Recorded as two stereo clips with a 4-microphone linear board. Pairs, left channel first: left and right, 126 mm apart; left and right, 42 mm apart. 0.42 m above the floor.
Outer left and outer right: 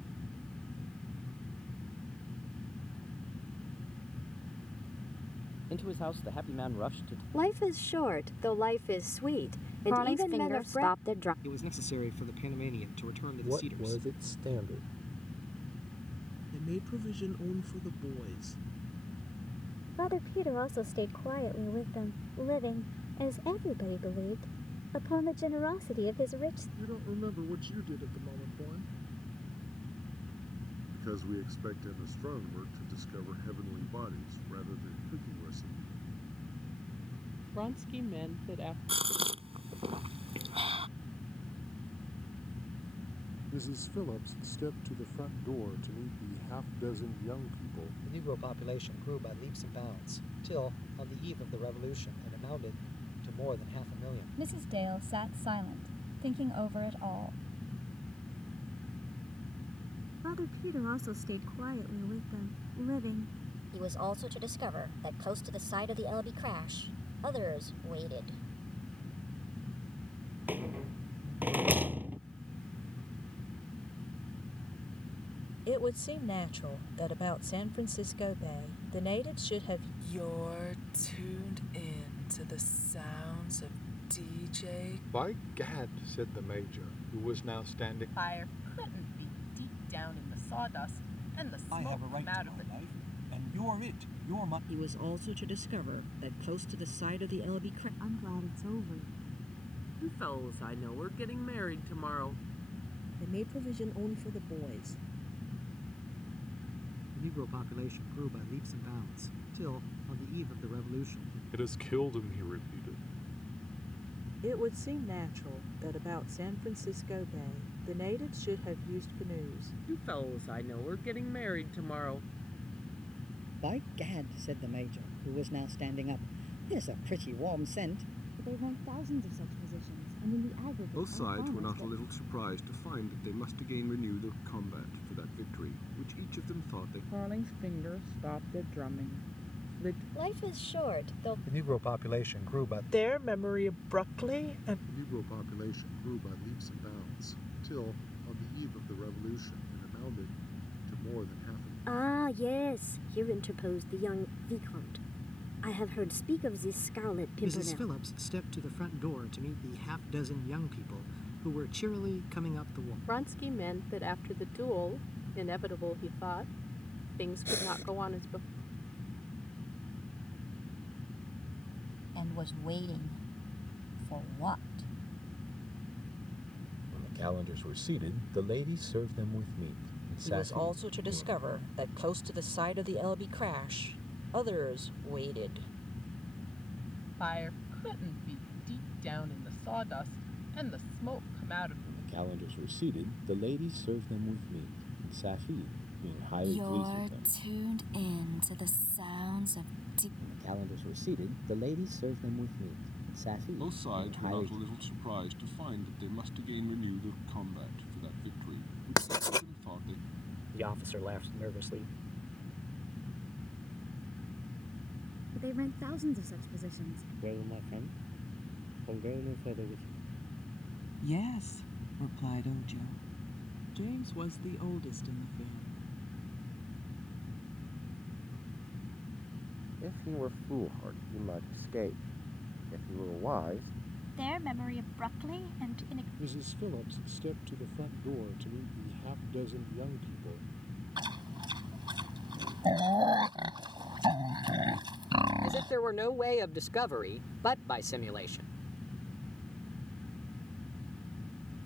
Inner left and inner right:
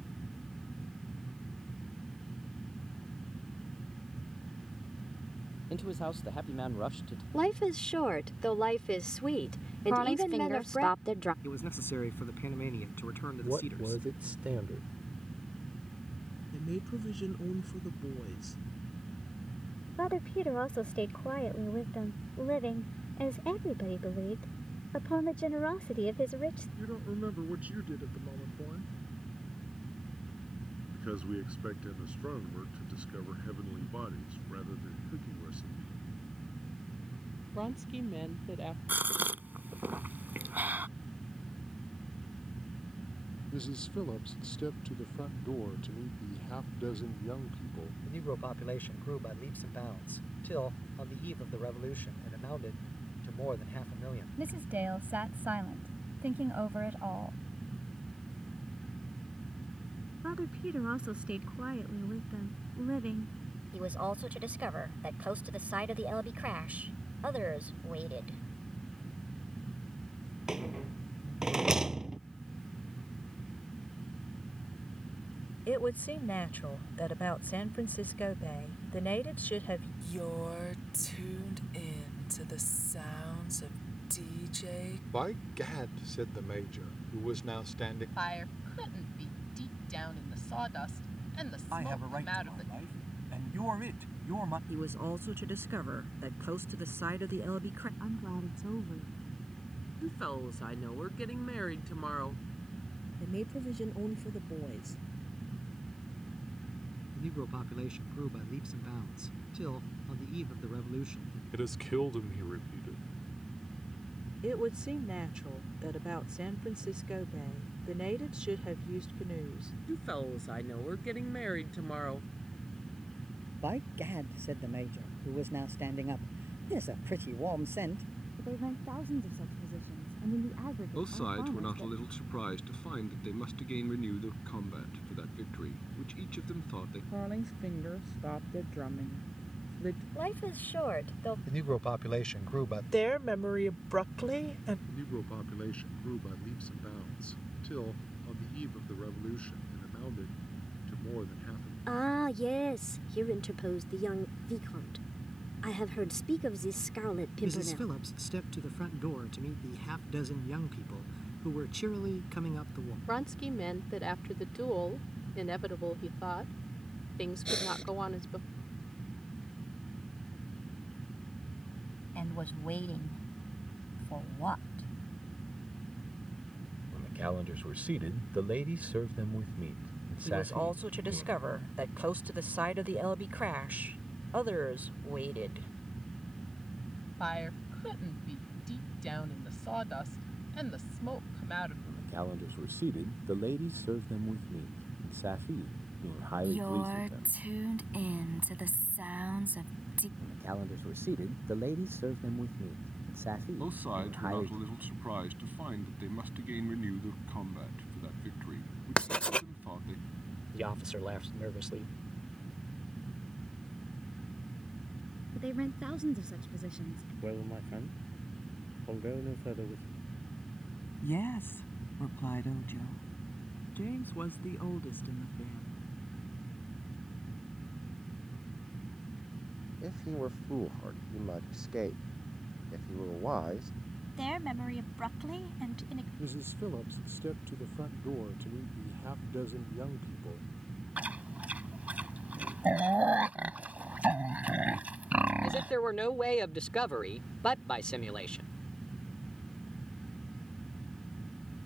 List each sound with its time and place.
5.7 s a man speaking: 10° left (ahead or behind); by 7.2 s 15° left (ahead or behind)
7.3 s a woman speaking: 20° left (ahead or behind)
9.9 s a woman speaking: 20° left (ahead or behind)
11.4 s a man speaking: 65° left (ahead or behind)
13.4 s a man speaking: 40° right (ahead or behind)
16.5 s a woman speaking: centre (ahead or behind)
20.0 s a woman speaking: 35° left (ahead or behind)
26.8 s a woman speaking: 40° right (ahead or behind)
30.9 s a man speaking: 30° right (ahead or behind)
37.5 s a woman speaking: 5° right (ahead or behind)
38.9 s a gasp: 50° right (ahead or behind)
43.5 s a man speaking: 20° left (ahead or behind)
48.0 s a man speaking: 50° left (ahead or behind)
54.4 s a woman speaking: 45° right (ahead or behind)
60.2 s a woman speaking: 25° right (ahead or behind)
63.7 s a woman speaking: 40° right (ahead or behind)
70.5 s a rattle: 15° right (ahead or behind)
75.7 s a woman speaking: 45° left (ahead or behind)
80.0 s a woman speaking: 5° left (ahead or behind)
85.1 s a man speaking: 10° left (ahead or behind)
88.2 s a woman speaking: 20° left (ahead or behind)
91.7 s a man speaking: 65° right (ahead or behind)
94.7 s a woman speaking: 80° right
98.0 s a woman speaking: 20° right (ahead or behind)
100.0 s a woman speaking: 15° left (ahead or behind)
103.2 s a woman speaking: 5° left (ahead or behind)
107.2 s a man speaking: 20° right (ahead or behind)
111.5 s a man speaking: 5° left (ahead or behind)
114.4 s a woman speaking: 25° right (ahead or behind)
119.9 s a woman speaking: 10° left (ahead or behind)
123.6 s a man speaking: 80° right
128.4 s a woman speaking: 60° right (ahead or behind)
130.9 s a man speaking: 25° left (ahead or behind)
137.1 s a woman speaking: 10° right (ahead or behind)
140.2 s a woman speaking: 50° left (ahead or behind)
141.5 s a man speaking: 20° left (ahead or behind)
142.9 s a woman speaking: 5° left (ahead or behind)
144.9 s a man speaking: 30° left (ahead or behind)
151.9 s a woman speaking: 15° left (ahead or behind)
157.4 s a man speaking: centre (ahead or behind)
163.1 s a woman speaking: 15° left (ahead or behind)
167.4 s breathing: 20° left (ahead or behind)
172.2 s a woman speaking: 40° left (ahead or behind)
176.9 s a man speaking: 40° right (ahead or behind)
180.2 s a woman speaking: 45° right (ahead or behind)
187.2 s a woman speaking: 10° left (ahead or behind)
191.8 s a man speaking: 85° right
196.4 s a woman speaking: 45° right (ahead or behind)
200.2 s a man speaking: 75° right (ahead or behind)
203.6 s a man speaking: 50° right (ahead or behind)
209.0 s writing: 30° left (ahead or behind)
210.5 s a man speaking: 15° right (ahead or behind)
215.3 s a woman speaking: 20° right (ahead or behind)
217.2 s a man speaking: 70° right (ahead or behind)
221.0 s a woman speaking: 65° left (ahead or behind)
223.8 s a woman speaking: 50° left (ahead or behind)
229.8 s a man speaking: 15° right (ahead or behind)
234.2 s a woman speaking: 10° right (ahead or behind)
236.2 s a man speaking: 70° right (ahead or behind)
241.0 s chewing: 40° right (ahead or behind)
245.4 s a man speaking: 25° left (ahead or behind)